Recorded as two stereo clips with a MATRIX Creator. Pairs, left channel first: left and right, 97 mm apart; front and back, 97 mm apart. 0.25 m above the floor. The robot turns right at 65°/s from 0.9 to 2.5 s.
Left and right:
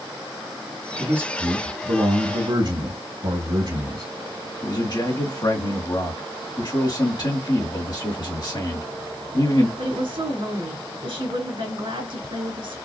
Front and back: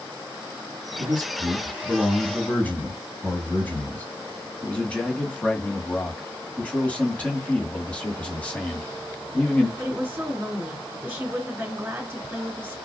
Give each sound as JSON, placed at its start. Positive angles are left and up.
{"t": 1.0, "sound": "a man speaking", "azimuth_deg": -165, "distance_m": 2.0}
{"t": 4.6, "sound": "a man speaking", "azimuth_deg": 70, "distance_m": 2.5}
{"t": 9.8, "sound": "a woman speaking", "azimuth_deg": -115, "distance_m": 1.9}